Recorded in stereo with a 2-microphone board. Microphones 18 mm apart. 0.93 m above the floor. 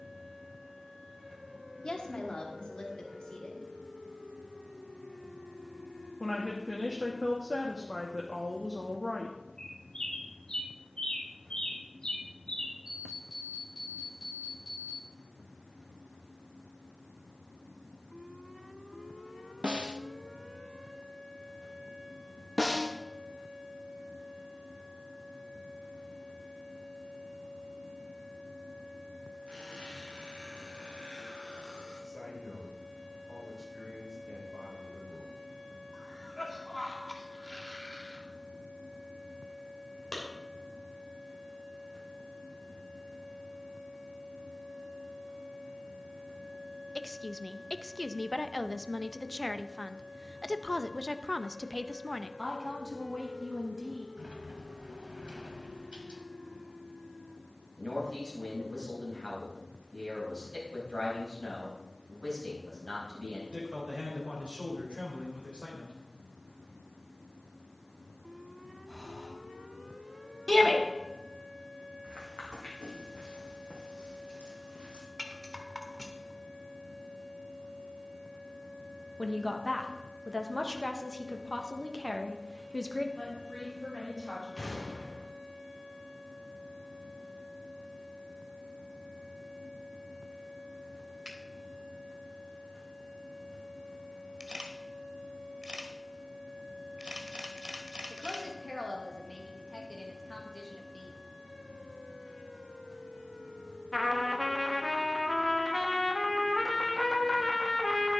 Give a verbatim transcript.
Yes, my love, Miss Elizabeth proceeded. When I had finished, I felt satisfied that all was all right. Excuse me, excuse me, but I owe this money to the charity fund. A deposit which I promised to pay this morning. I come to awake you indeed. The northeast wind whistled and howled. The air was thick with driving snow. The whistling was not to be ended. Dick felt the hand upon his shoulder trembling with excitement. Damn it! When he got back, with as much dress as he could possibly carry, he was grateful and free from any charges. The closest parallelism may be detected in its composition of themes.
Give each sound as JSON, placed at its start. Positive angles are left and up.
{"t": 1.8, "sound": "a woman speaking", "side_deg": 45, "distance_m": 1.6}
{"t": 6.2, "sound": "a woman speaking", "side_deg": 10, "distance_m": 1.1}
{"t": 9.6, "sound": "a bird", "side_deg": 70, "distance_m": 1.9}
{"t": 12.9, "sound": "an alarm", "side_deg": -25, "distance_m": 6.0}
{"t": 19.6, "sound": "a snare drum", "side_deg": -55, "distance_m": 0.6}
{"t": 22.6, "sound": "a snare drum", "side_deg": 20, "distance_m": 1.2}
{"t": 29.5, "sound": "a squeak", "side_deg": 80, "distance_m": 3.0}
{"t": 32.0, "sound": "a man speaking", "side_deg": 35, "distance_m": 4.0}
{"t": 35.9, "sound": "a cough", "side_deg": 30, "distance_m": 2.0}
{"t": 40.1, "sound": "a clap", "side_deg": 40, "distance_m": 3.0}
{"t": 47.0, "sound": "a woman speaking", "side_deg": 30, "distance_m": 0.5}
{"t": 52.4, "sound": "a woman speaking", "side_deg": -10, "distance_m": 0.9}
{"t": 54.2, "sound": "a sliding door", "side_deg": -65, "distance_m": 1.4}
{"t": 57.8, "sound": "a man speaking", "side_deg": 45, "distance_m": 5.0}
{"t": 63.5, "sound": "a man speaking", "side_deg": -70, "distance_m": 3.0}
{"t": 68.9, "sound": "breathing", "side_deg": 15, "distance_m": 4.0}
{"t": 70.5, "sound": "a shout", "side_deg": 45, "distance_m": 2.0}
{"t": 72.0, "sound": "footsteps", "side_deg": 65, "distance_m": 3.5}
{"t": 75.2, "sound": "a rattle", "side_deg": 5, "distance_m": 1.1}
{"t": 79.2, "sound": "a woman speaking", "side_deg": 10, "distance_m": 1.1}
{"t": 83.2, "sound": "a woman speaking", "side_deg": 55, "distance_m": 5.0}
{"t": 84.6, "sound": "an explosion", "side_deg": 45, "distance_m": 3.5}
{"t": 91.2, "sound": "a finger snap", "side_deg": -60, "distance_m": 3.5}
{"t": 94.4, "sound": "a camera shutter", "side_deg": -55, "distance_m": 1.2}
{"t": 98.1, "sound": "a woman speaking", "side_deg": 50, "distance_m": 1.4}
{"t": 103.9, "sound": "a trumpet", "side_deg": 30, "distance_m": 1.0}